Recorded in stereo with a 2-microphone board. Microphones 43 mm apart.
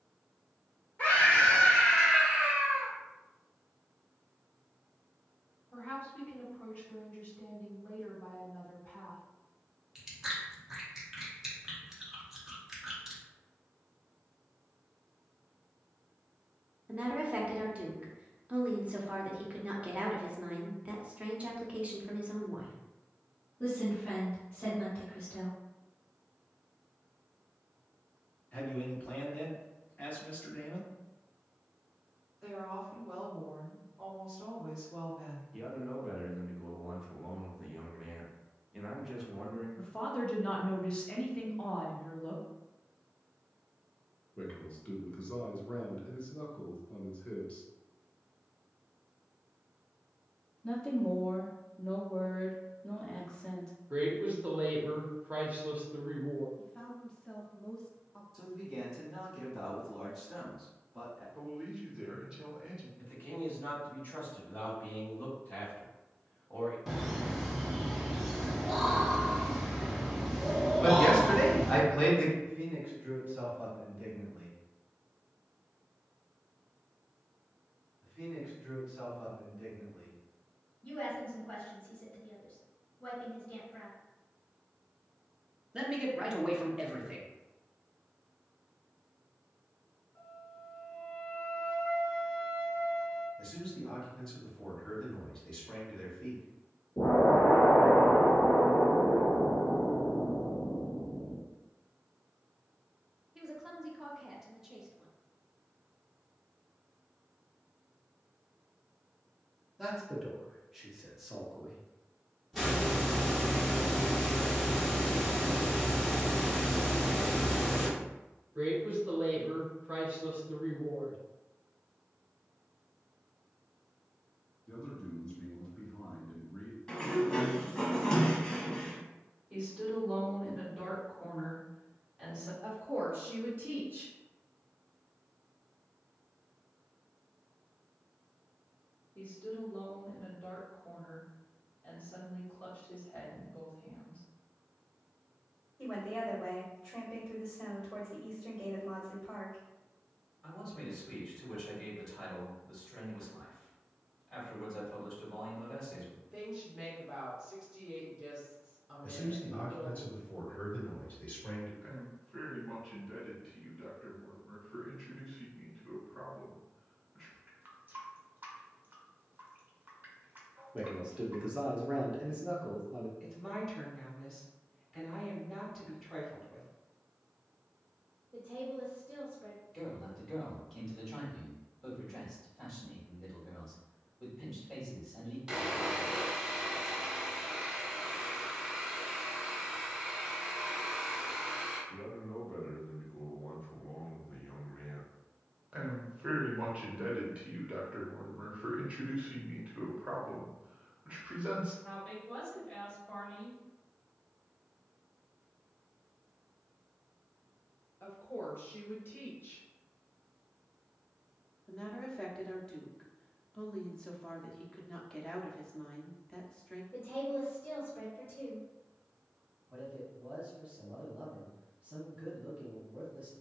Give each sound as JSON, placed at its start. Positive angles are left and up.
{"t": 1.0, "sound": "a scream", "side_deg": 30, "distance_m": 1.5}
{"t": 5.7, "sound": "a woman speaking", "side_deg": 35, "distance_m": 1.7}
{"t": 9.9, "sound": "chewing", "side_deg": -10, "distance_m": 0.8}
{"t": 16.9, "sound": "a woman speaking", "side_deg": -30, "distance_m": 0.7}
{"t": 23.6, "sound": "a woman speaking", "side_deg": 20, "distance_m": 1.3}
{"t": 28.5, "sound": "a man speaking", "side_deg": 35, "distance_m": 1.3}
{"t": 32.4, "sound": "a woman speaking", "side_deg": -5, "distance_m": 1.1}
{"t": 35.5, "sound": "a man speaking", "side_deg": -5, "distance_m": 0.8}
{"t": 39.8, "sound": "a woman speaking", "side_deg": 20, "distance_m": 0.6}
{"t": 44.4, "sound": "a man speaking", "side_deg": 25, "distance_m": 0.9}
{"t": 50.6, "sound": "a woman speaking", "side_deg": 15, "distance_m": 0.8}
{"t": 53.9, "sound": "a woman speaking", "side_deg": -35, "distance_m": 0.7}
{"t": 56.6, "sound": "a woman speaking", "side_deg": 20, "distance_m": 0.7}
{"t": 58.3, "sound": "a man speaking", "side_deg": -5, "distance_m": 1.9}
{"t": 61.4, "sound": "a man speaking", "side_deg": -15, "distance_m": 0.8}
{"t": 63.0, "sound": "a man speaking", "side_deg": 45, "distance_m": 1.8}
{"t": 66.9, "sound": "laughter", "side_deg": 0, "distance_m": 0.8}
{"t": 70.8, "sound": "a man speaking", "side_deg": 20, "distance_m": 1.3}
{"t": 72.4, "sound": "a man speaking", "side_deg": -45, "distance_m": 1.1}
{"t": 78.0, "sound": "a man speaking", "side_deg": -15, "distance_m": 1.9}
{"t": 80.8, "sound": "a woman speaking", "side_deg": 25, "distance_m": 1.9}
{"t": 85.7, "sound": "a man speaking", "side_deg": -15, "distance_m": 0.6}
{"t": 90.2, "sound": "a flute", "side_deg": 25, "distance_m": 0.9}
{"t": 93.4, "sound": "a man speaking", "side_deg": 10, "distance_m": 1.9}
{"t": 97.0, "sound": "an explosion", "side_deg": 50, "distance_m": 1.4}
{"t": 103.3, "sound": "a woman speaking", "side_deg": -10, "distance_m": 0.8}
{"t": 109.8, "sound": "a man speaking", "side_deg": -5, "distance_m": 0.8}
{"t": 112.5, "sound": "a hiss", "side_deg": 0, "distance_m": 1.6}
{"t": 118.5, "sound": "a woman speaking", "side_deg": -40, "distance_m": 1.8}
{"t": 124.7, "sound": "a man speaking", "side_deg": 15, "distance_m": 0.7}
{"t": 126.9, "sound": "a sliding door", "side_deg": 15, "distance_m": 0.8}
{"t": 129.5, "sound": "a woman speaking", "side_deg": -20, "distance_m": 1.8}
{"t": 132.6, "sound": "a woman speaking", "side_deg": -40, "distance_m": 1.0}
{"t": 139.2, "sound": "a woman speaking", "side_deg": 35, "distance_m": 1.3}
{"t": 145.8, "sound": "a woman speaking", "side_deg": 10, "distance_m": 1.9}
{"t": 150.4, "sound": "a man speaking", "side_deg": 5, "distance_m": 1.9}
{"t": 156.2, "sound": "a woman speaking", "side_deg": -15, "distance_m": 1.1}
{"t": 159.0, "sound": "a man speaking", "side_deg": 30, "distance_m": 1.6}
{"t": 161.8, "sound": "a man speaking", "side_deg": -5, "distance_m": 1.9}
{"t": 167.5, "sound": "a running tap", "side_deg": -45, "distance_m": 0.7}
{"t": 170.7, "sound": "a man speaking", "side_deg": -25, "distance_m": 1.0}
{"t": 173.2, "sound": "a woman speaking", "side_deg": 0, "distance_m": 1.0}
{"t": 178.3, "sound": "a woman speaking", "side_deg": -25, "distance_m": 1.5}
{"t": 179.7, "sound": "a man speaking", "side_deg": 5, "distance_m": 1.9}
{"t": 185.5, "sound": "sawing", "side_deg": -20, "distance_m": 0.9}
{"t": 191.9, "sound": "a man speaking", "side_deg": 45, "distance_m": 0.8}
{"t": 195.7, "sound": "a man speaking", "side_deg": -30, "distance_m": 0.9}
{"t": 201.8, "sound": "a woman speaking", "side_deg": 15, "distance_m": 1.9}
{"t": 208.0, "sound": "a woman speaking", "side_deg": 55, "distance_m": 1.2}
{"t": 211.7, "sound": "a woman speaking", "side_deg": 15, "distance_m": 0.8}
{"t": 216.9, "sound": "a woman speaking", "side_deg": 45, "distance_m": 1.5}
{"t": 219.7, "sound": "a man speaking", "side_deg": -30, "distance_m": 1.2}